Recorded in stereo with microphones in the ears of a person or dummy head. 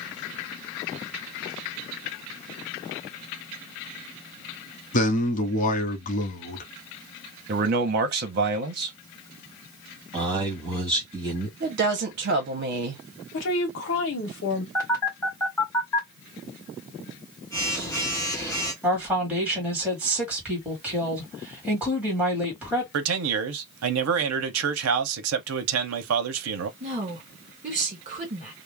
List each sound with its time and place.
4.9 s a man speaking: 45° left (ahead or behind), 0.9 m
7.5 s a man speaking: 55° right (ahead or behind), 0.9 m
10.1 s a man speaking: 25° right (ahead or behind), 1.5 m
11.6 s a woman speaking: 55° right (ahead or behind), 0.8 m
13.3 s a woman speaking: 60° left (ahead or behind), 1.0 m
14.8 s a phone buzzing: 15° left (ahead or behind), 1.1 m
18.8 s a woman speaking: 10° right (ahead or behind), 1.4 m
22.9 s a man speaking: 75° right (ahead or behind), 0.7 m
26.8 s a woman speaking: 35° right (ahead or behind), 1.5 m